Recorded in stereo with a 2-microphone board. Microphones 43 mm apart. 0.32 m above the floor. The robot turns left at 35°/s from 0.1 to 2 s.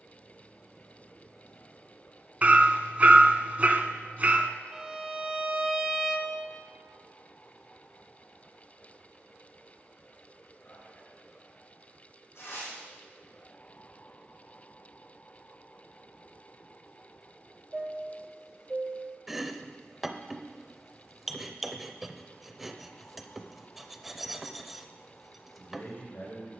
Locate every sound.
2.4 s hammering: 35° right (ahead or behind), 0.6 m
4.7 s a violin: 15° right (ahead or behind), 1.4 m
10.6 s a man speaking: 60° left (ahead or behind), 4.5 m
12.3 s tearing paper: 80° left, 4.5 m
17.7 s a chime: 20° right (ahead or behind), 0.5 m
19.3 s chopping: 5° right (ahead or behind), 0.6 m
25.6 s a man speaking: 55° left (ahead or behind), 3.5 m